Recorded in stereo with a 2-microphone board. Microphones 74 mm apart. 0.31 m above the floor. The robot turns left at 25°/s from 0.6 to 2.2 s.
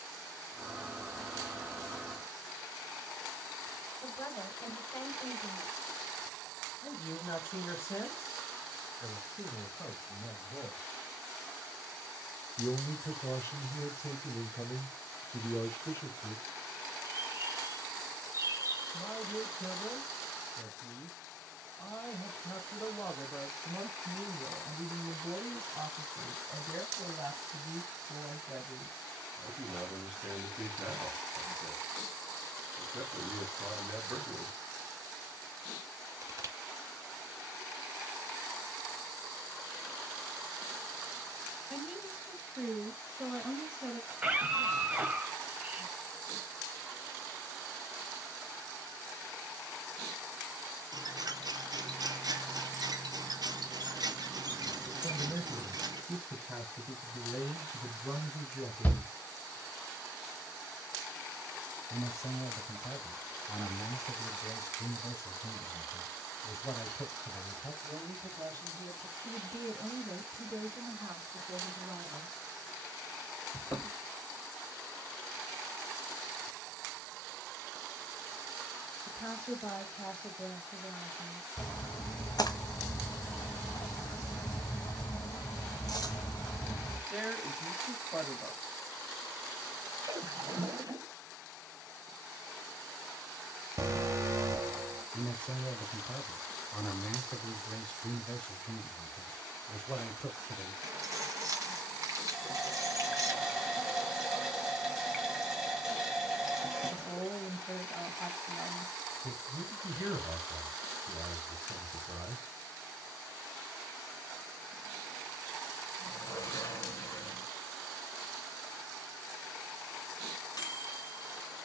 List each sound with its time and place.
4.0 s a woman speaking: 40° left (ahead or behind), 1.6 m
6.8 s a man speaking: 35° left (ahead or behind), 1.9 m
12.6 s a man speaking: 35° left (ahead or behind), 1.3 m
17.0 s a bird: 40° right (ahead or behind), 1.7 m
18.9 s a man speaking: 25° left (ahead or behind), 1.6 m
23.6 s a woman speaking: 25° right (ahead or behind), 1.9 m
29.4 s a man speaking: 15° right (ahead or behind), 2 m
36.2 s crushing: 45° right (ahead or behind), 1.2 m
41.7 s a woman speaking: 10° right (ahead or behind), 1.6 m
44.1 s a scream: 20° right (ahead or behind), 1.2 m
50.9 s a squeak: 65° right (ahead or behind), 0.9 m
55.0 s a man speaking: centre (ahead or behind), 2 m
58.8 s a shout: 20° left (ahead or behind), 1.1 m
61.9 s a man speaking: 45° left (ahead or behind), 1.8 m
67.8 s a man speaking: 50° right (ahead or behind), 2.5 m
69.2 s a woman speaking: 50° right (ahead or behind), 3 m
73.5 s a thud: 35° left (ahead or behind), 1.8 m
79.1 s a woman speaking: 15° left (ahead or behind), 2 m
81.6 s a splash: 65° left (ahead or behind), 1.1 m
87.1 s a woman speaking: 10° right (ahead or behind), 1.8 m
90.0 s a splash: 55° right (ahead or behind), 1.1 m
93.8 s an alarm: 45° right (ahead or behind), 0.8 m
95.1 s a man speaking: 15° left (ahead or behind), 0.9 m
100.8 s keys jangling: 50° right (ahead or behind), 1.9 m
102.3 s a running tap: 5° right (ahead or behind), 1.2 m
106.9 s a woman speaking: 10° left (ahead or behind), 1.6 m
109.2 s a man speaking: 55° right (ahead or behind), 3 m
116.0 s a sliding door: 40° left (ahead or behind), 1.6 m
120.6 s a microwave: 65° left (ahead or behind), 1.9 m